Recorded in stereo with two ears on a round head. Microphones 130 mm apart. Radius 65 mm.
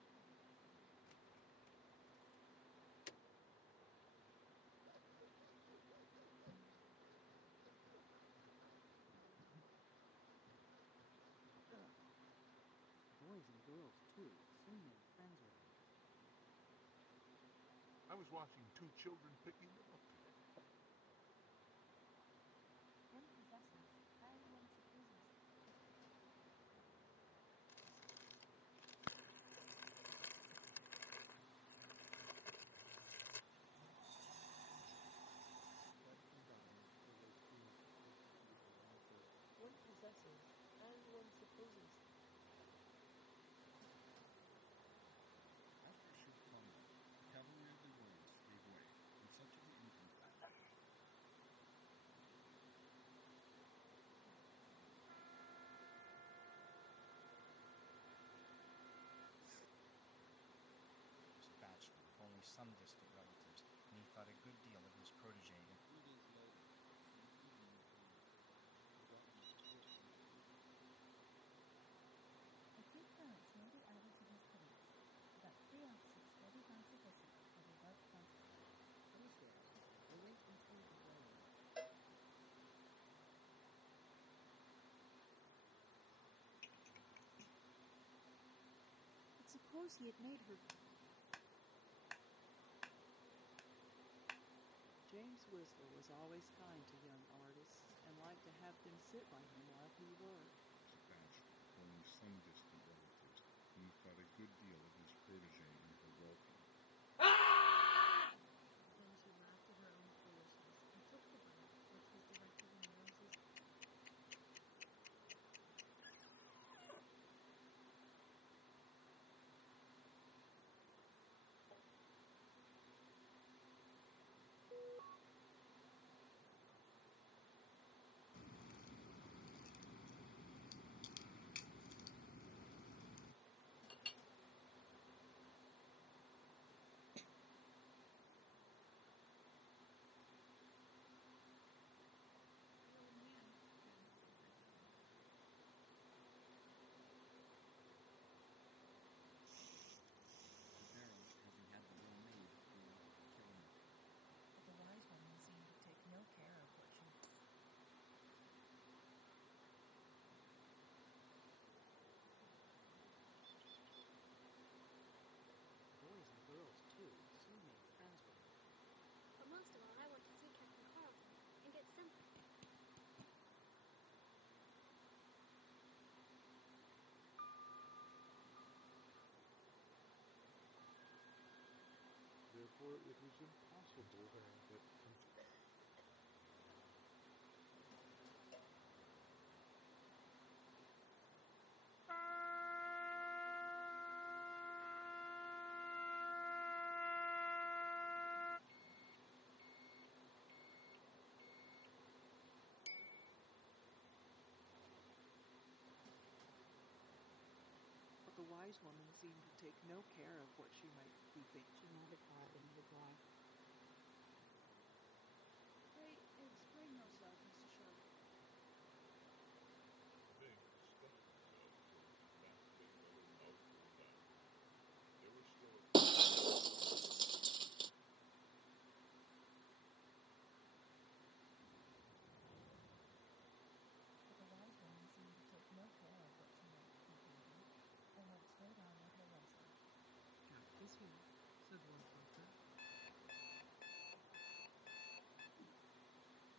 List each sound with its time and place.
1.0 s keys jangling: 60° left (ahead or behind)
4.8 s scissors: 70° right (ahead or behind)
11.7 s a gasp: 20° right (ahead or behind)
13.1 s a man speaking: 15° left (ahead or behind)
18.1 s a man speaking: 20° right (ahead or behind)
20.6 s tapping: 30° right (ahead or behind)
23.1 s a woman speaking: 20° right (ahead or behind)
27.7 s crumpling: 15° left (ahead or behind)
33.5 s a sliding door: 50° right (ahead or behind)
36.0 s a man speaking: 60° right (ahead or behind)
39.6 s a woman speaking: 30° left (ahead or behind)
45.8 s a man speaking: 60° right (ahead or behind)
50.2 s a sneeze: 15° left (ahead or behind)
55.1 s a trumpet: 60° right (ahead or behind)
59.4 s a zipper: 65° right (ahead or behind)
61.4 s a man speaking: centre (ahead or behind)
65.9 s a man speaking: 80° right
69.4 s a bird: 55° right (ahead or behind)
72.8 s a woman speaking: 20° right (ahead or behind)
79.1 s a man speaking: 75° right (ahead or behind)
81.8 s a cowbell: 5° right (ahead or behind)
86.6 s a rattle: 70° left (ahead or behind)
89.4 s a woman speaking: 25° right (ahead or behind)
90.7 s a clap: 5° right (ahead or behind)
95.1 s a woman speaking: centre (ahead or behind)
100.8 s a man speaking: 60° left (ahead or behind)
107.2 s a scream: 40° left (ahead or behind)
109.0 s a woman speaking: 30° left (ahead or behind)
112.3 s ticking: 55° left (ahead or behind)
116.0 s a cupboard door: 15° left (ahead or behind)
121.7 s tapping: 35° left (ahead or behind)
124.7 s an alarm: 40° right (ahead or behind)
128.3 s a crack: 70° left (ahead or behind)
133.9 s a clink: 10° left (ahead or behind)
137.2 s a snare drum: 45° right (ahead or behind)
142.8 s a woman speaking: 70° left (ahead or behind)
149.2 s a splash: 75° right (ahead or behind)
150.8 s a man speaking: 75° right (ahead or behind)
154.6 s a woman speaking: 70° right (ahead or behind)
157.2 s a dropped coin: 40° right (ahead or behind)
163.4 s a bird: 65° right (ahead or behind)
165.9 s a man speaking: 5° right (ahead or behind)
169.4 s a woman speaking: 60° right (ahead or behind)
172.2 s a zipper: 55° right (ahead or behind)
177.4 s a piano: 80° right
180.8 s a flute: 50° right (ahead or behind)
182.5 s a man speaking: 10° right (ahead or behind)
183.9 s a man speaking: 50° right (ahead or behind)
185.4 s a cough: 55° right (ahead or behind)
188.5 s a cowbell: 60° left (ahead or behind)
192.1 s a trumpet: 10° left (ahead or behind)
198.7 s a microwave: 80° right
202.9 s a bell: 40° left (ahead or behind)
208.3 s a woman speaking: 5° right (ahead or behind)
211.7 s a woman speaking: 45° right (ahead or behind)
215.9 s a woman speaking: 5° right (ahead or behind)
220.3 s a man speaking: 55° right (ahead or behind)
225.9 s breaking glass: 35° right (ahead or behind)
231.6 s a whoosh: 40° left (ahead or behind)
234.3 s a woman speaking: 25° right (ahead or behind)
240.5 s a woman speaking: 80° right
242.8 s an alarm clock: 60° left (ahead or behind)
245.6 s a whoosh: 75° left (ahead or behind)